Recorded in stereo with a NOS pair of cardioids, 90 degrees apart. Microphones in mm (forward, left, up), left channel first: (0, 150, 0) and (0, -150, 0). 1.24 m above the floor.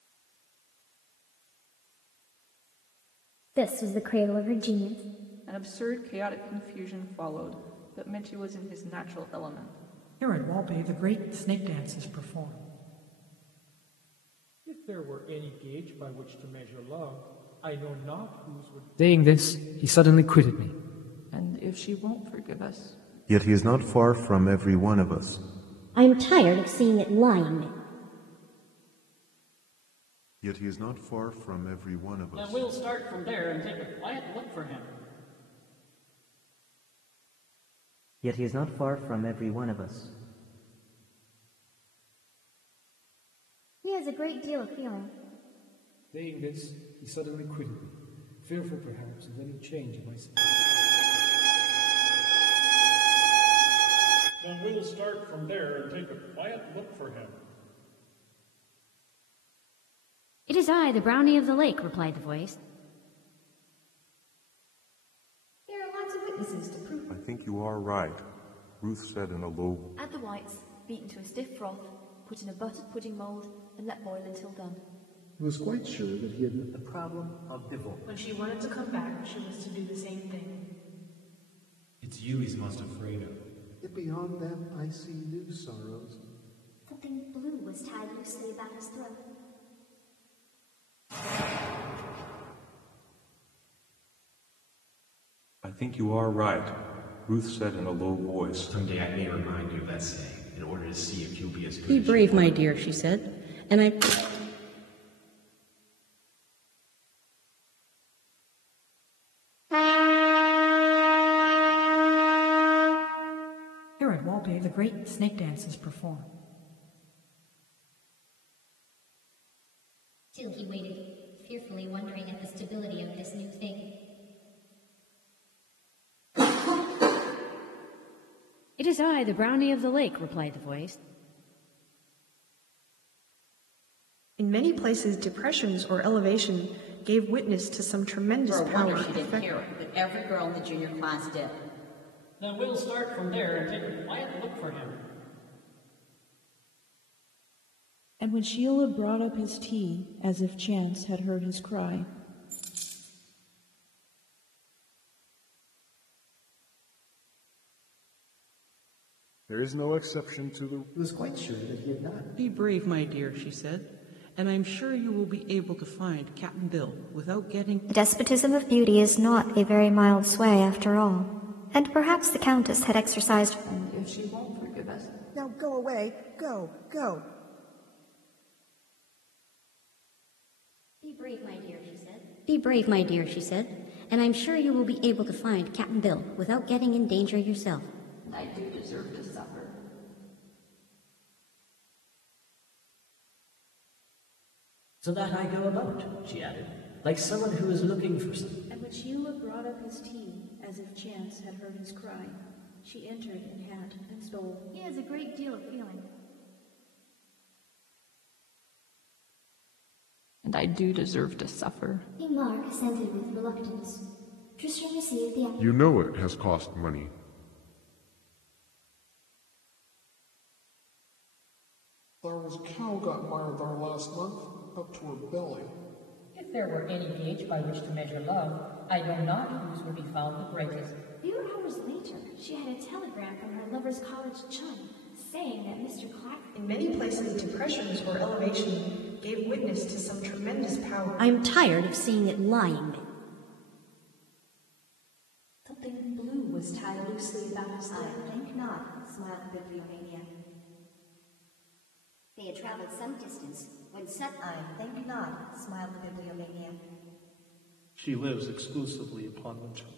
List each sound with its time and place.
3.6 s a woman speaking: 5° left, 0.8 m
5.5 s a woman speaking: straight ahead, 2.5 m
10.2 s a man speaking: 55° right, 1.6 m
14.7 s a woman speaking: 15° right, 1.6 m
19.0 s a man speaking: 50° left, 0.5 m
21.3 s a woman speaking: 60° left, 1.1 m
23.3 s a man speaking: 10° right, 0.9 m
26.0 s a woman speaking: 20° right, 0.5 m
30.4 s a man speaking: 60° left, 0.9 m
32.3 s a man speaking: 25° left, 3.5 m
38.2 s a man speaking: straight ahead, 0.9 m
43.8 s a woman speaking: 10° left, 1.0 m
46.1 s a man speaking: 30° left, 1.8 m
50.4 s a violin: 65° right, 0.7 m
54.4 s a man speaking: 30° right, 2.5 m
60.5 s a woman speaking: 55° left, 0.5 m
65.7 s a woman speaking: 45° left, 5 m
67.1 s a man speaking: 10° left, 0.9 m
70.0 s a woman speaking: 5° left, 1.8 m
75.4 s a man speaking: 35° right, 1.8 m
76.7 s a man speaking: 10° left, 2.5 m
78.1 s a woman speaking: 55° left, 5.5 m
82.0 s a man speaking: 70° right, 2.5 m
83.8 s a man speaking: 15° left, 3.5 m
86.9 s a woman speaking: 60° left, 3.5 m
91.1 s a whoosh: 5° left, 1.8 m
95.6 s a man speaking: straight ahead, 1.6 m
98.7 s a man speaking: 60° left, 4.5 m
101.9 s a woman speaking: 35° right, 0.8 m
104.0 s a gunshot: 50° right, 0.9 m
109.7 s a trumpet: straight ahead, 2.5 m
114.0 s a man speaking: 65° left, 1.0 m
120.3 s a woman speaking: 25° left, 5.5 m
126.4 s a cough: 15° right, 2.0 m
128.8 s a woman speaking: 30° left, 0.6 m
134.4 s a woman speaking: 40° right, 1.1 m
138.5 s a woman speaking: 55° left, 2.5 m
142.4 s a man speaking: 25° left, 5.5 m
148.2 s a woman speaking: 20° left, 1.0 m
152.5 s a dropped coin: 20° right, 2.5 m
159.5 s a man speaking: 10° left, 0.6 m
160.9 s a man speaking: 65° left, 2.5 m
162.4 s a woman speaking: 55° right, 1.0 m
167.9 s a woman speaking: 5° left, 0.9 m
173.7 s a woman speaking: 60° left, 3 m
175.3 s a man speaking: 10° right, 0.9 m
181.0 s a woman speaking: 65° left, 5 m
182.5 s a woman speaking: 55° left, 1.0 m
188.2 s a woman speaking: 60° left, 4 m
195.0 s a man speaking: 40° left, 3.5 m
198.7 s a woman speaking: 30° left, 3 m
204.7 s a woman speaking: 70° right, 2 m
210.4 s a woman speaking: 65° left, 0.7 m
212.2 s a woman speaking: 65° left, 3 m
215.6 s a man speaking: 50° left, 0.5 m
222.2 s a woman speaking: 25° left, 3 m
226.3 s a woman speaking: 30° left, 5.5 m
231.2 s a woman speaking: 70° left, 3 m
236.6 s a woman speaking: 35° left, 6 m
241.2 s a woman speaking: 50° right, 0.8 m
245.7 s a woman speaking: 30° left, 4.5 m
247.9 s a woman speaking: 60° left, 2.5 m
252.4 s a woman speaking: 25° left, 3.5 m
254.4 s a woman speaking: 45° left, 5.5 m
258.0 s a man speaking: 5° right, 2 m